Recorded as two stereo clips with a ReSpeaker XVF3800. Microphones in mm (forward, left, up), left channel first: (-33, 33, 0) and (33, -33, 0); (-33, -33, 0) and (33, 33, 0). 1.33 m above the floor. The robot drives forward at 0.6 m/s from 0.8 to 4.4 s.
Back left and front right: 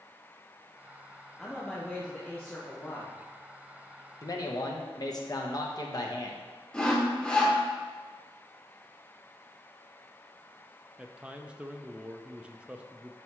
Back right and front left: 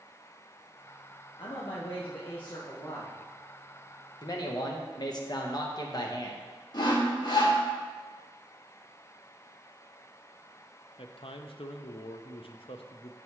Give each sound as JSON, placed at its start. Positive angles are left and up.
{"t": 1.4, "sound": "a man speaking", "azimuth_deg": -135, "distance_m": 0.9}
{"t": 4.2, "sound": "a man speaking", "azimuth_deg": 180, "distance_m": 1.1}
{"t": 6.7, "sound": "sawing", "azimuth_deg": -150, "distance_m": 1.3}
{"t": 11.0, "sound": "a man speaking", "azimuth_deg": -125, "distance_m": 0.7}